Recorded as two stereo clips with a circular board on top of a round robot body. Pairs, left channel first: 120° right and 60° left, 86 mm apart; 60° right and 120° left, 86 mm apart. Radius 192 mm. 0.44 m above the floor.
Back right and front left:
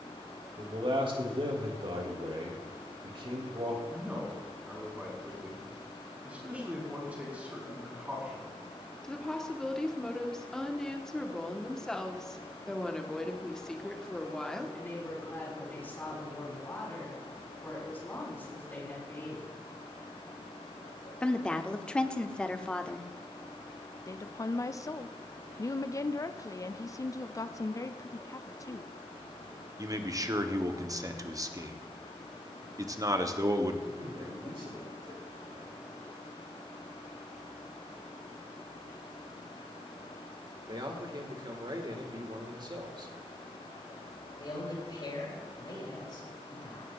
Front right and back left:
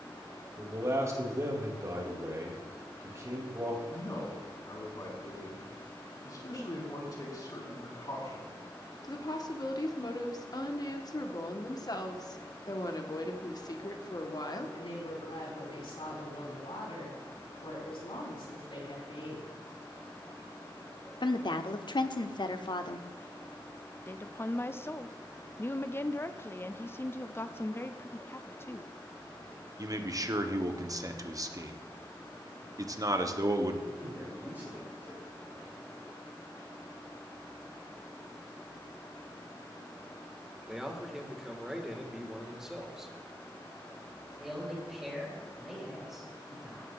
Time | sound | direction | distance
0.6 | a man speaking | 70° left | 3.5 m
3.9 | a man speaking | 15° right | 5 m
9.0 | a woman speaking | 40° right | 1.9 m
14.7 | a woman speaking | 55° right | 5.5 m
21.2 | a woman speaking | 45° right | 1.3 m
24.1 | a woman speaking | 105° right | 0.9 m
29.8 | a man speaking | 90° left | 1.6 m
33.9 | a man speaking | 50° left | 4 m
40.7 | a man speaking | 35° left | 2.5 m
44.4 | a man speaking | 150° right | 8 m